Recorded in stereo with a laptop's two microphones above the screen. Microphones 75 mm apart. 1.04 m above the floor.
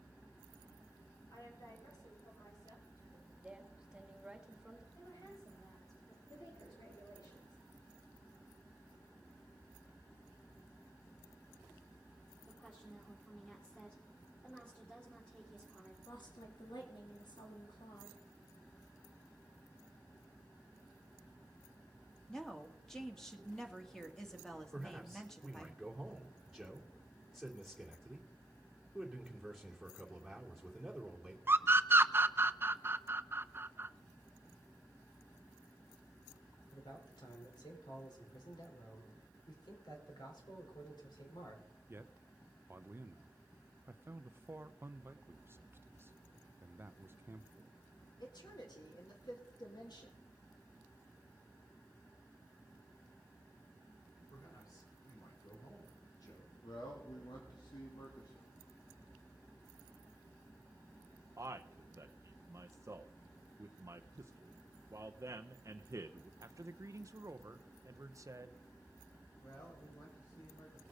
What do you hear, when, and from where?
1.3 s a woman speaking: 60° left (ahead or behind), 6.5 m
3.4 s a woman speaking: 10° right (ahead or behind), 2 m
5.0 s a woman speaking: 60° left (ahead or behind), 5 m
6.3 s a woman speaking: 70° left (ahead or behind), 3 m
12.5 s a woman speaking: 10° left (ahead or behind), 3.5 m
16.1 s a woman speaking: 80° left, 1.7 m
22.3 s a woman speaking: 5° left (ahead or behind), 1.8 m
24.7 s a man speaking: 5° left (ahead or behind), 2.5 m
31.5 s a scream: 30° right (ahead or behind), 0.6 m
36.7 s a man speaking: 70° left (ahead or behind), 4 m
41.9 s a man speaking: 30° right (ahead or behind), 0.5 m
48.2 s a woman speaking: 70° left (ahead or behind), 1.9 m
54.3 s a man speaking: 60° left (ahead or behind), 3.5 m
56.6 s a man speaking: 75° left (ahead or behind), 1.9 m
61.4 s a man speaking: 40° right (ahead or behind), 0.6 m
66.4 s a man speaking: 45° right (ahead or behind), 0.6 m
69.4 s a man speaking: 70° left (ahead or behind), 3.5 m